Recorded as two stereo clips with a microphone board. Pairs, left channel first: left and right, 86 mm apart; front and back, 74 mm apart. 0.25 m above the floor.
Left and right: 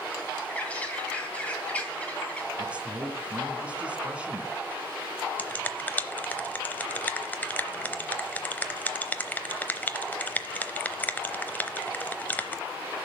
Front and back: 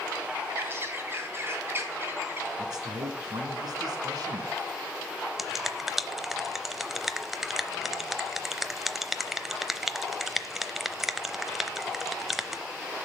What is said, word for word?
Exhale from this discussion.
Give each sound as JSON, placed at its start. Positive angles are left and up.
{"t": 0.5, "sound": "a bird", "azimuth_deg": 155, "distance_m": 1.7}
{"t": 2.6, "sound": "a man speaking", "azimuth_deg": -165, "distance_m": 2.5}
{"t": 5.4, "sound": "a finger snap", "azimuth_deg": 95, "distance_m": 0.7}